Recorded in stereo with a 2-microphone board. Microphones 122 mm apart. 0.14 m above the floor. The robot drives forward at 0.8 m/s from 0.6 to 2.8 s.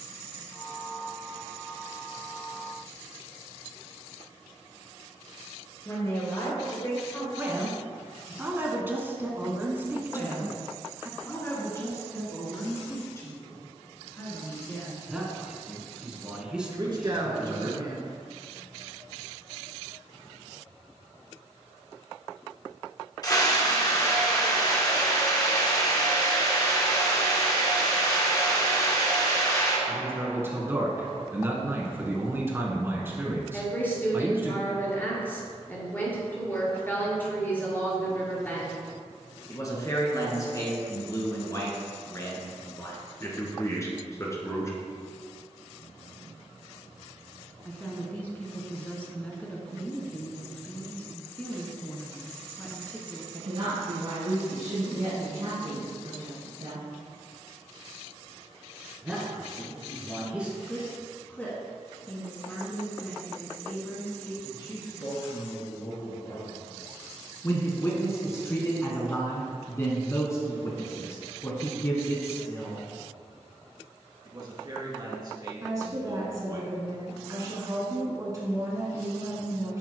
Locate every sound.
5.8 s a woman speaking: 25° left (ahead or behind), 2 m
7.4 s a woman speaking: 15° right (ahead or behind), 1.1 m
10.1 s a woman speaking: 25° left (ahead or behind), 2 m
15.1 s a man speaking: 5° right (ahead or behind), 1.2 m
16.7 s a man speaking: 35° right (ahead or behind), 1.6 m
23.2 s a scream: 35° left (ahead or behind), 2 m
29.9 s a man speaking: 20° right (ahead or behind), 1.2 m
33.5 s a woman speaking: 15° left (ahead or behind), 2.5 m
39.5 s a man speaking: 30° left (ahead or behind), 1.5 m
43.2 s a man speaking: 25° left (ahead or behind), 1.5 m
47.6 s a woman speaking: 10° left (ahead or behind), 1.1 m
53.3 s a woman speaking: 55° right (ahead or behind), 2 m
59.0 s a man speaking: 10° right (ahead or behind), 1.5 m
60.7 s a woman speaking: 15° left (ahead or behind), 1.6 m
64.5 s a man speaking: 40° left (ahead or behind), 2.0 m
67.4 s a man speaking: 25° left (ahead or behind), 1.1 m
74.2 s a man speaking: 35° right (ahead or behind), 1.8 m
75.6 s a woman speaking: 30° right (ahead or behind), 1.2 m